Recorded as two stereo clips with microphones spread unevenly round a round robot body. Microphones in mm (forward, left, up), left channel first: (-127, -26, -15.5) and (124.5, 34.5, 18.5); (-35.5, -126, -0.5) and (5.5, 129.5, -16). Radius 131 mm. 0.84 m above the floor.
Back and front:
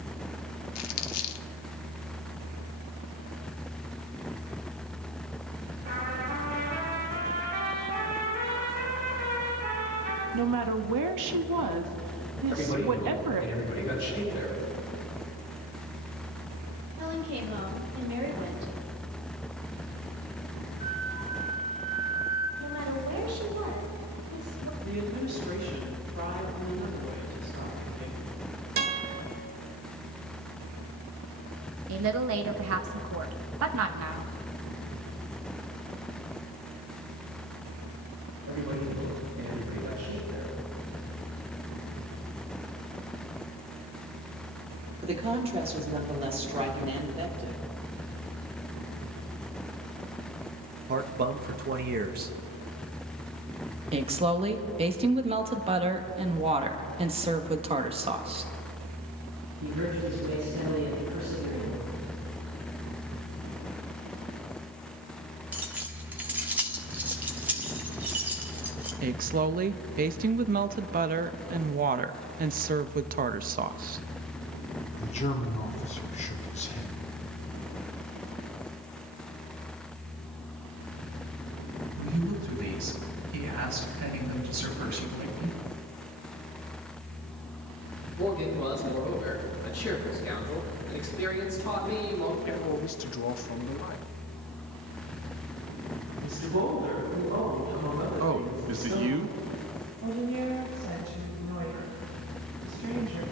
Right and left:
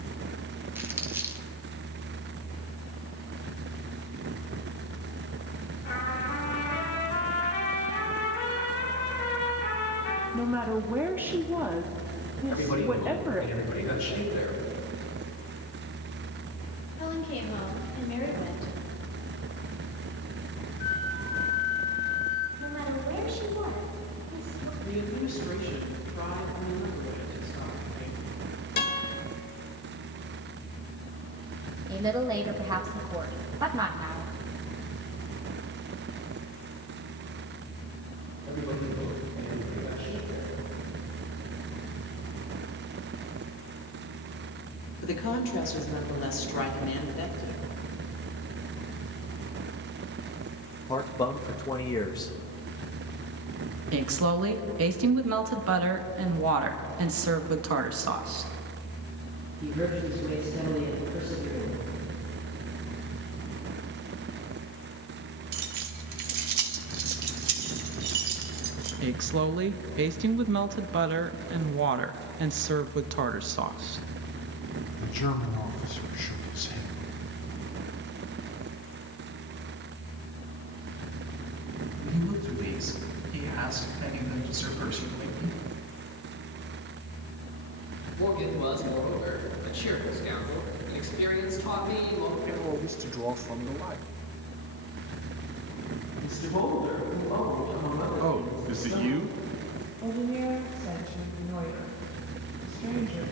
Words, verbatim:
No matter where she was, this Everybody whatever it and everybody got shaved there. Helen came home, and Mary went. No matter where she was, this... The administration tried in another way to stop the A little later, perhaps before, but not now. Everybody moved, and everybody got shaved there. But the contrast was nonetheless striking and effective. Park bummed for twenty years. Bake slowly, basting with melted butter and water, and serve with tartar sauce. He worked his way steadily and perseveringly. Bake slowly, basting with melted butter and water, and serve with tartar sauce. The German officer shook his head. Will you look through these? He asked, handing them to Sir Percy Blakeney. Morgan was, moreover, a cheerful scoundrel, and experience taught me you won't get always to draw from the light. Mister Boulder, who owned, among other oh, things... Oh, is it you? Oldenier, Center, Neuer. Stranger.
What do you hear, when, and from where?
0.8 s crumpling: 165° left, 0.9 m
5.8 s a trumpet: 45° right, 7 m
10.3 s a woman speaking: straight ahead, 1.1 m
12.5 s a man speaking: 95° right, 7.5 m
17.0 s a woman speaking: 40° right, 3.5 m
20.8 s a flute: 105° right, 4.5 m
22.6 s a woman speaking: 45° left, 3.5 m
24.8 s a woman speaking: 40° right, 6 m
28.8 s a guitar: 40° right, 2.5 m
31.9 s a woman speaking: 15° left, 1.1 m
38.5 s a man speaking: 15° right, 6 m
45.0 s a woman speaking: 55° right, 2.5 m
50.9 s a man speaking: 30° right, 1.2 m
53.9 s a woman speaking: 85° left, 1.2 m
59.6 s a man speaking: 5° right, 7 m
65.5 s keys jangling: 100° left, 1.3 m
69.0 s a woman speaking: 70° left, 0.5 m
75.0 s a man speaking: 100° right, 2.0 m
82.0 s a woman speaking: 35° left, 4 m
88.2 s a man speaking: 85° right, 7 m
92.5 s a man speaking: 160° left, 1.2 m
96.2 s a woman speaking: 35° right, 5.5 m
98.2 s a man speaking: 50° left, 1.0 m
100.0 s a woman speaking: 5° left, 3.5 m